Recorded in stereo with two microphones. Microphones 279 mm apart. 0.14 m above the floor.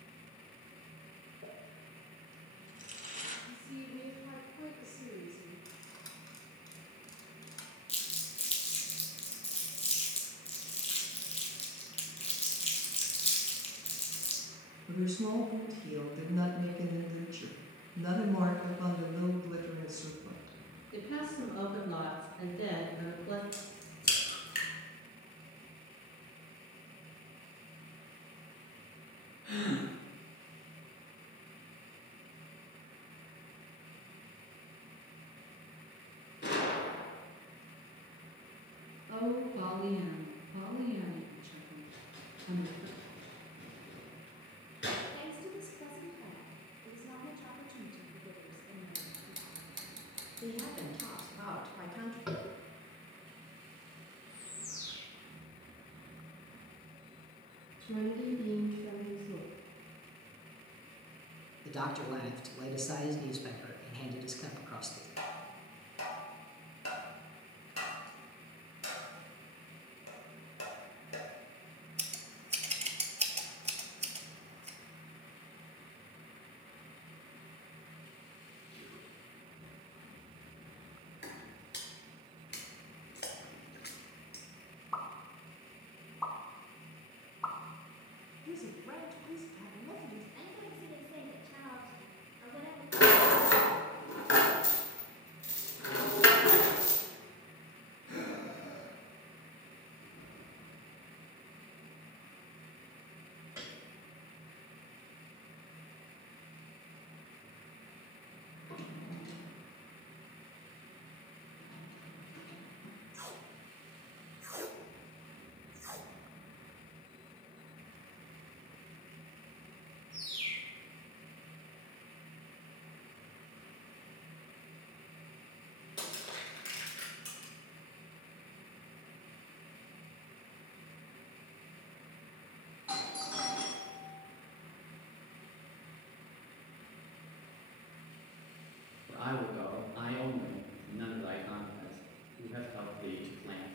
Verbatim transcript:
See, we've had quite a series here. Her small boot heel did not make an indenture, not a mark upon the little glittering circlet. They passed some open lots, and then, on a blood Oh, Pollyanna, Pollyanna, chuckled. Thanks to this pleasant hat, it is not much opportunity for bidders and men. They have been taught about by country. Trinity beamed from his look. The doctor laughed, laid aside his newspaper, and handed his cup across the room. I will go, I only, none of thy confidence, who hast helped thee to plant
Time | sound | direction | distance
1.4 | crumpling | 30° right (ahead or behind) | 0.9 m
3.5 | a woman speaking | 50° left (ahead or behind) | 3.5 m
5.7 | cutlery clinking | 15° left (ahead or behind) | 1.1 m
7.9 | crumpling | 20° left (ahead or behind) | 1.4 m
14.9 | a woman speaking | 15° right (ahead or behind) | 1.2 m
20.9 | a woman speaking | 55° left (ahead or behind) | 2.5 m
23.5 | a crack | 35° left (ahead or behind) | 1.6 m
29.4 | a gasp | 60° left (ahead or behind) | 3 m
36.4 | a gunshot | 40° left (ahead or behind) | 0.7 m
39.1 | a woman speaking | 30° right (ahead or behind) | 1.2 m
41.9 | a rattle | 45° left (ahead or behind) | 2 m
45.1 | a woman speaking | 15° left (ahead or behind) | 2.5 m
49.0 | ticking | 45° right (ahead or behind) | 1.0 m
50.4 | a woman speaking | centre (ahead or behind) | 2 m
52.3 | tapping | centre (ahead or behind) | 1.4 m
54.3 | a bird | 50° left (ahead or behind) | 1.4 m
57.8 | a woman speaking | 20° left (ahead or behind) | 1.4 m
61.6 | a man speaking | centre (ahead or behind) | 1.2 m
65.2 | tapping | 65° left (ahead or behind) | 1.7 m
72.0 | scissors | 25° right (ahead or behind) | 0.8 m
78.7 | whispering | 20° left (ahead or behind) | 2 m
81.2 | footsteps | 40° left (ahead or behind) | 3 m
84.9 | a pop | centre (ahead or behind) | 1.0 m
88.5 | a woman speaking | centre (ahead or behind) | 1.1 m
90.3 | a woman speaking | 5° right (ahead or behind) | 2 m
92.9 | a rattle | 55° left (ahead or behind) | 1.1 m
98.1 | breathing | 65° left (ahead or behind) | 3 m
103.6 | a piano | 10° right (ahead or behind) | 1.9 m
108.5 | a drawer | 35° left (ahead or behind) | 1.5 m
113.1 | tape being pulled | 10° right (ahead or behind) | 0.5 m
120.1 | a bird | 60° left (ahead or behind) | 2.5 m
126.0 | crushing | 15° left (ahead or behind) | 2.5 m
132.9 | a doorbell | 5° right (ahead or behind) | 2 m
139.1 | a man speaking | 15° right (ahead or behind) | 2 m